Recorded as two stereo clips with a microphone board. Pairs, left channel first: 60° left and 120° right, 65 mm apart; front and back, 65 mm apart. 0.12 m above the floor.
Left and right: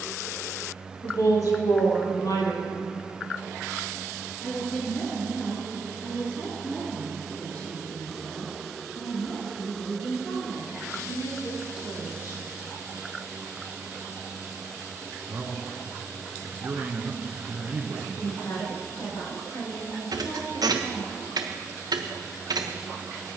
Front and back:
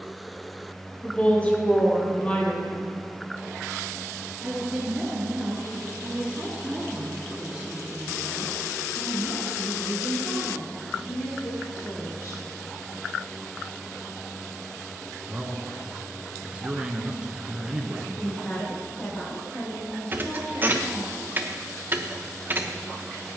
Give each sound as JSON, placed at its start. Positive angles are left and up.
{"t": 1.0, "sound": "a woman speaking", "azimuth_deg": 70, "distance_m": 2.5}
{"t": 4.4, "sound": "a woman speaking", "azimuth_deg": 115, "distance_m": 1.7}
{"t": 10.9, "sound": "a woman speaking", "azimuth_deg": 35, "distance_m": 4.0}
{"t": 15.3, "sound": "a man speaking", "azimuth_deg": -125, "distance_m": 1.2}
{"t": 18.2, "sound": "a woman speaking", "azimuth_deg": 70, "distance_m": 4.0}
{"t": 20.1, "sound": "a thud", "azimuth_deg": -120, "distance_m": 1.1}